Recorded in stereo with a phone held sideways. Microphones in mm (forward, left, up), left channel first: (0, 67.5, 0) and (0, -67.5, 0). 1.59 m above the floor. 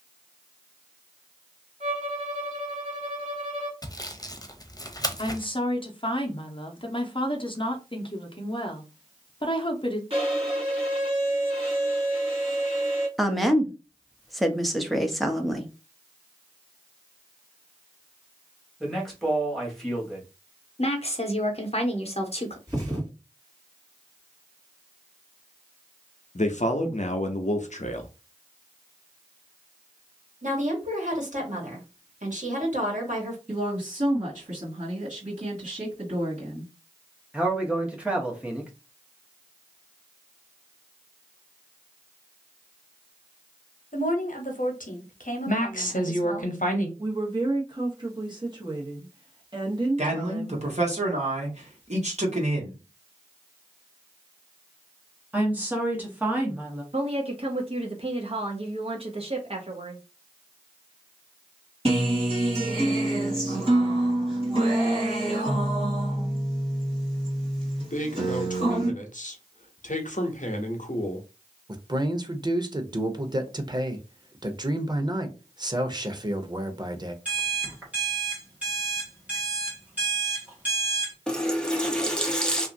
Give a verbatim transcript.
I am sorry to find, my love, that my father does not think you looking well, but I hope it is... Amen, said Missus Ray solemnly. The next ball I fielded. Max says you are confining yourself too close. They followed now in the wolf trail. Now the emperor had a stepmother, and she had a daughter by her... He longed so much for some honey that she began to shake the door again. How are we going to travel, Phoenix? The morning of the fourteenth came... Max says you are confining... We were very comfortably situated, and in Danlin, time... the professor, and I each took an inn. I am sorry to find, my love... If only I could come with you to the Painted Hall and give you lunch at the ship afterwards. He is a long way home. Bake about twenty minutes. Take from pan and cool. With brains reduced a doable debt to pay. To dream by night, sell Sheffield ware by day.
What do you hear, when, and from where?
1.8 s a violin: 40° right (ahead or behind), 2.5 m
3.8 s sawing: 30° left (ahead or behind), 0.5 m
5.2 s a woman speaking: 40° left (ahead or behind), 0.6 m
10.1 s a violin: 45° right (ahead or behind), 2 m
13.2 s a woman speaking: centre (ahead or behind), 0.6 m
18.8 s a man speaking: centre (ahead or behind), 1.4 m
20.8 s a woman speaking: 50° left (ahead or behind), 0.7 m
22.7 s a thud: 30° right (ahead or behind), 2.5 m
26.4 s a man speaking: 60° left (ahead or behind), 0.5 m
30.4 s a woman speaking: 70° right (ahead or behind), 1.3 m
33.5 s a woman speaking: 65° right (ahead or behind), 1.7 m
37.3 s a man speaking: 10° right (ahead or behind), 0.9 m
43.9 s a woman speaking: 80° left, 0.7 m
45.5 s a woman speaking: 85° left, 0.9 m
47.0 s a woman speaking: 35° right (ahead or behind), 1.3 m
50.0 s a man speaking: 55° right (ahead or behind), 1.3 m
55.3 s a woman speaking: 10° right (ahead or behind), 0.9 m
56.9 s a woman speaking: 45° right (ahead or behind), 0.7 m
61.9 s a guitar: 50° right (ahead or behind), 2.5 m
67.9 s a man speaking: 70° left (ahead or behind), 0.7 m
71.7 s a man speaking: 30° right (ahead or behind), 0.6 m
77.2 s an alarm clock: 10° right (ahead or behind), 1.5 m
81.3 s a running tap: 5° left (ahead or behind), 0.6 m